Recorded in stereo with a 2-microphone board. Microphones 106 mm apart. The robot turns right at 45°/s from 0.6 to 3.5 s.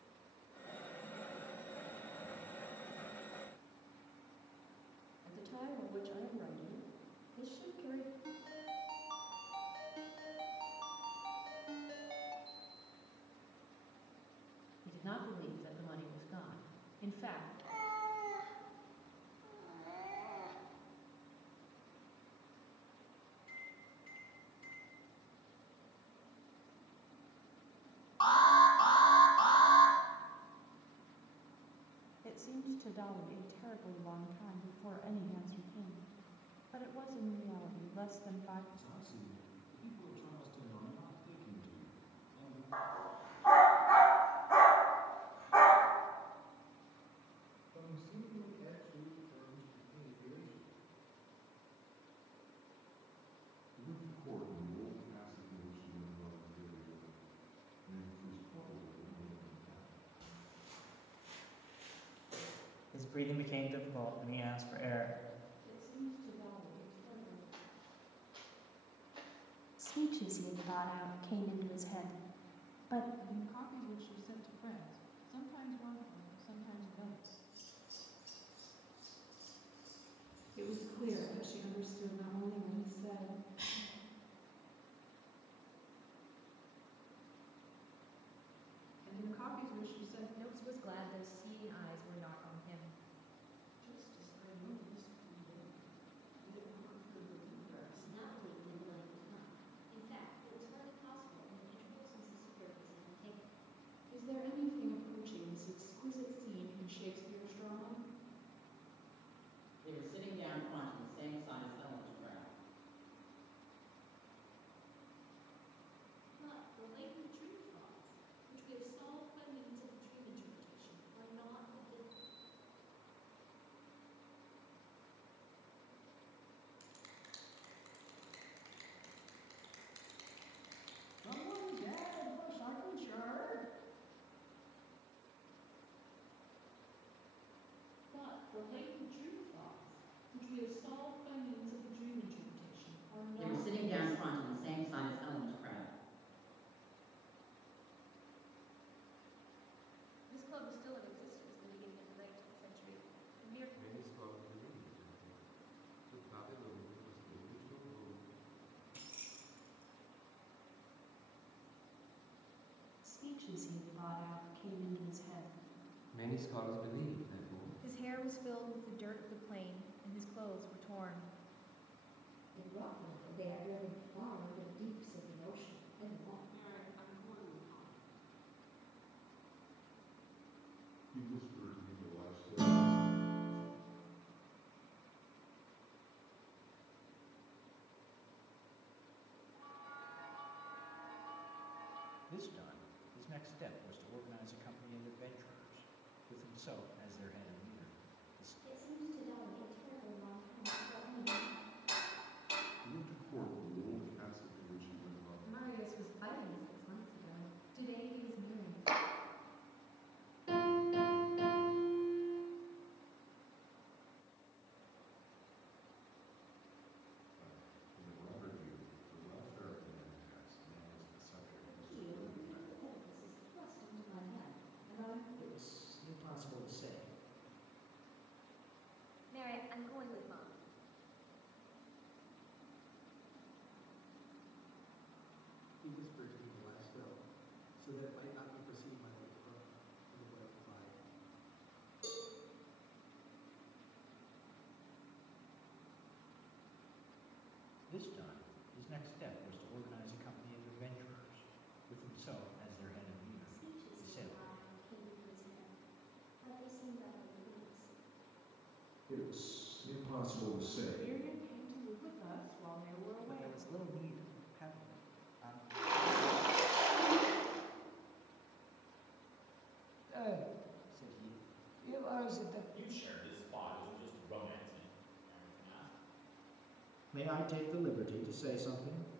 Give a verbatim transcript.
At the time of which I am writing, this ship carried... He did not believe that the money was gone. In fact, it seemed to Dolly a terribly long time before any answer came, but it was in reality less than five... Darcy, the people of Charleston are not taking to you, and... From seemingly absolute terms to behaviors, with the court in the old assignation of our period, and was probably more than that. His breathing became difficult, and he asked for air. It seems to Dolly terrible. Speeches he had thought out came into his head, but in the copy which he sent to friends, sometimes one of them, sometimes another. It was clear that she understood not only what he said, and in the copies which she sent, Noakes was glad those seeing eyes were not on him. Just as I noticed today, it offered the universe. Not only did the money was gone, in fact, it was hardly possible in the interval since the securities had been taken. Is there anything approaching this exquisite scene in Shakespeare's drama? They were sitting down front in the same side as Ellen's crowd. But the latent truth flaws, which we have solved by means of the dream interpretation, are not of the... Someone dead for certain sure. But the latent truth flaws, which we have solved by means of the dream interpretation, are not... They were sitting down front on the same side as Ellen's crowd. This club was still in existence in the beginning of the nineteenth century. A mere... Many scholars believe it. But Babylonian was the original home. Speeches he had thought out came into his head. Many scholars believe that boy. His hair was filled with the dirt of the plain, and his clothes were torn. It brought them that they had driven far into the deeps of the ocean and long. Mary, I'm going with Tom. He whispered in the last day. This done, his next step was to organize a company of adventurers, with himself as their head and leader. This it seems to Dolly a terribly long time before anyone. He went to court with the old castle in which he went up. Marius was fighting six months ago. Today he is married. Impossible to say. Mary, I'm going with Mom. He whispered to me the last will, so that it might not be perceived by the world, and the boy replied. This done, his next step was to organize a company of adventurers, with himself as their head and leader. He said, but they seemed utterly pointless. It was impossible to say. Miriam came to live with us while they were away. But there was little need of having it. Um, uh, said he. Realize that the... You shared this spot. It was just romancing. May I take the liberty to say something?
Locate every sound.
5.2 s a woman speaking: 40° right (ahead or behind), 1.9 m
8.2 s a ringtone: 45° right (ahead or behind), 1.4 m
12.4 s a chime: 55° right (ahead or behind), 4 m
14.8 s a woman speaking: 30° left (ahead or behind), 1.0 m
17.6 s a cat meowing: 60° right (ahead or behind), 1.1 m
23.5 s a microwave: 60° right (ahead or behind), 2.5 m
28.2 s an alarm: 45° left (ahead or behind), 2.5 m
32.2 s a woman speaking: 25° left (ahead or behind), 1.1 m
38.7 s a man speaking: 55° left (ahead or behind), 2.5 m
42.7 s a dog barking: 10° left (ahead or behind), 3 m
47.7 s a man speaking: 60° right (ahead or behind), 3.5 m
53.8 s a man speaking: 60° right (ahead or behind), 2.5 m
60.2 s footsteps: 60° right (ahead or behind), 3.5 m; by 62.6 s 80° right, 3.5 m
62.9 s a man speaking: 30° left (ahead or behind), 1.2 m
65.7 s a woman speaking: 45° right (ahead or behind), 3 m
67.5 s footsteps: 50° right (ahead or behind), 3.5 m; by 70.8 s 55° right (ahead or behind), 1.9 m
69.8 s a woman speaking: 35° left (ahead or behind), 1.1 m
73.2 s a woman speaking: 45° left (ahead or behind), 1.8 m
77.2 s scissors: 80° right, 3 m
80.6 s a woman speaking: 65° right (ahead or behind), 3.5 m
83.6 s a cough: 45° right (ahead or behind), 2.5 m
89.0 s a woman speaking: 15° left (ahead or behind), 2.5 m
90.3 s a woman speaking: 30° right (ahead or behind), 1.0 m
93.8 s a woman speaking: 45° right (ahead or behind), 2 m
98.0 s a woman speaking: 60° right (ahead or behind), 4 m
104.1 s a woman speaking: 60° right (ahead or behind), 3 m
109.8 s a woman speaking: 65° right (ahead or behind), 4.5 m
116.4 s a woman speaking: 55° right (ahead or behind), 3 m
122.1 s a bell: 80° right, 4.5 m
126.8 s a finger snap: 40° right (ahead or behind), 2.5 m
131.2 s a man speaking: 50° left (ahead or behind), 1.6 m
138.1 s a woman speaking: 75° right (ahead or behind), 5 m
143.4 s a woman speaking: centre (ahead or behind), 3 m
150.3 s a woman speaking: 40° right (ahead or behind), 1.8 m
153.8 s a man speaking: 35° right (ahead or behind), 1.9 m
158.9 s keys jangling: 20° right (ahead or behind), 1.6 m
163.0 s a woman speaking: 35° right (ahead or behind), 2 m
166.1 s a man speaking: 45° left (ahead or behind), 1.6 m
167.8 s a woman speaking: 10° left (ahead or behind), 0.9 m
172.6 s a woman speaking: 55° right (ahead or behind), 5.5 m
176.5 s a woman speaking: 50° left (ahead or behind), 2.5 m
181.1 s a man speaking: 5° left (ahead or behind), 5 m
182.6 s a guitar: 40° right (ahead or behind), 1.8 m
189.6 s a bell: 45° right (ahead or behind), 1.5 m
192.3 s a man speaking: 30° right (ahead or behind), 1.1 m
198.6 s a woman speaking: 65° right (ahead or behind), 4 m
200.7 s ticking: 70° right (ahead or behind), 5.5 m
202.8 s a man speaking: 20° left (ahead or behind), 2.5 m
205.4 s a woman speaking: 30° left (ahead or behind), 2.5 m
208.9 s a clap: 55° right (ahead or behind), 3 m
210.5 s a piano: 65° right (ahead or behind), 5.5 m
217.4 s a man speaking: 20° left (ahead or behind), 3 m
221.7 s a woman speaking: 60° right (ahead or behind), 5.5 m
225.4 s a man speaking: 65° right (ahead or behind), 2.5 m
229.3 s a woman speaking: 20° right (ahead or behind), 1.7 m
235.8 s a man speaking: 55° left (ahead or behind), 2.0 m
242.0 s a cowbell: 25° right (ahead or behind), 3 m
247.9 s a man speaking: 15° left (ahead or behind), 1.5 m
253.5 s a woman speaking: 40° right (ahead or behind), 3.5 m
259.1 s a man speaking: 55° right (ahead or behind), 1.8 m
260.9 s a woman speaking: 15° right (ahead or behind), 2.5 m
263.3 s a man speaking: centre (ahead or behind), 1.4 m
265.7 s a splash: 40° right (ahead or behind), 2.5 m
270.1 s a man speaking: 40° right (ahead or behind), 1.3 m
272.7 s a man speaking: 60° right (ahead or behind), 4.5 m
277.1 s a man speaking: 30° right (ahead or behind), 2 m